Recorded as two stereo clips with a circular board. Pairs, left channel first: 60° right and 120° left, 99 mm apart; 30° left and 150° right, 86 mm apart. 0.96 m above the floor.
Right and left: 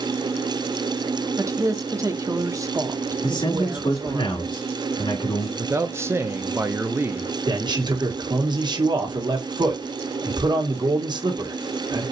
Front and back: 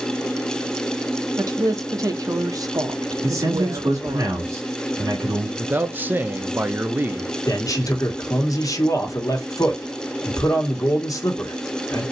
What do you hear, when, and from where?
1.4 s a woman speaking: 175° left, 0.7 m
3.2 s a man speaking: 105° right, 2 m
5.6 s a man speaking: 160° left, 0.7 m
7.5 s a man speaking: 80° left, 1.5 m